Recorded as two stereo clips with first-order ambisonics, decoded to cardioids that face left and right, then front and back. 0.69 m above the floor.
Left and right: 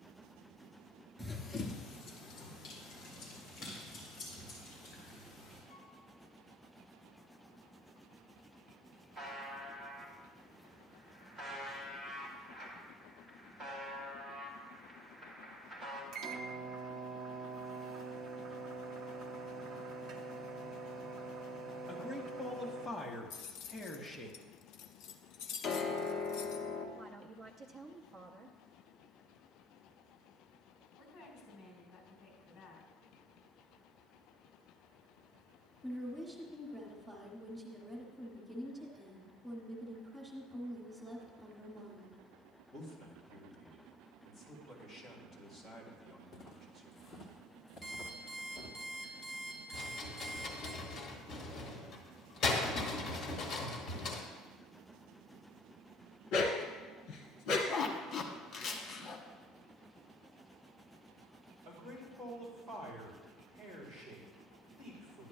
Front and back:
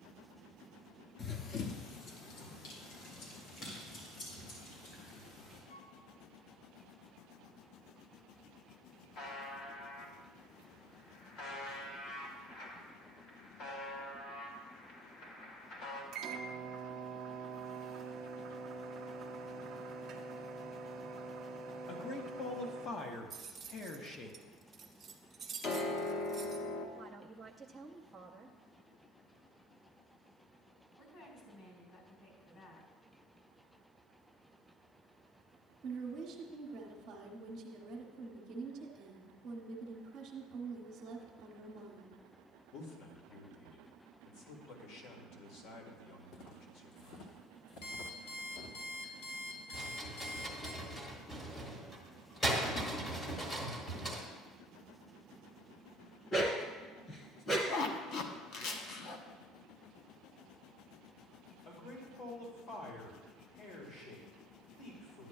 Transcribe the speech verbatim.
Pear-shaped. Why don't you like to tell me, Father? Where is the man you got to pick for that? When her wish had been gratified, when she had read it from beginning to end, one vivid impression only was left on her mind. Wolfman, he repeated, and slipped like a shadow to the side of the unconscious woman. A great ball of fire, pear-shaped, leaped from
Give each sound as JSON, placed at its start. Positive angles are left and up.
{"t": 1.2, "sound": "running footsteps", "azimuth_deg": -5, "distance_m": 0.6}
{"t": 5.7, "sound": "a flute", "azimuth_deg": 45, "distance_m": 0.7}
{"t": 9.2, "sound": "a buzzer", "azimuth_deg": -15, "distance_m": 1.7}
{"t": 16.1, "sound": "a microwave", "azimuth_deg": -130, "distance_m": 0.7}
{"t": 21.9, "sound": "a man speaking", "azimuth_deg": 15, "distance_m": 0.9}
{"t": 23.3, "sound": "keys jangling", "azimuth_deg": 110, "distance_m": 0.7}
{"t": 25.6, "sound": "a piano", "azimuth_deg": 30, "distance_m": 1.0}
{"t": 27.0, "sound": "a woman speaking", "azimuth_deg": -90, "distance_m": 0.5}
{"t": 31.0, "sound": "a woman speaking", "azimuth_deg": 40, "distance_m": 4.0}
{"t": 35.8, "sound": "a woman speaking", "azimuth_deg": -175, "distance_m": 1.2}
{"t": 42.7, "sound": "a man speaking", "azimuth_deg": 5, "distance_m": 1.8}
{"t": 46.3, "sound": "footsteps", "azimuth_deg": 30, "distance_m": 1.3}
{"t": 47.8, "sound": "an alarm clock", "azimuth_deg": 0, "distance_m": 2.0}
{"t": 49.7, "sound": "a rattle", "azimuth_deg": 60, "distance_m": 1.3}
{"t": 56.3, "sound": "a dog barking", "azimuth_deg": 60, "distance_m": 1.7}
{"t": 57.7, "sound": "a zipper", "azimuth_deg": 30, "distance_m": 0.9}
{"t": 61.6, "sound": "a man speaking", "azimuth_deg": -30, "distance_m": 3.0}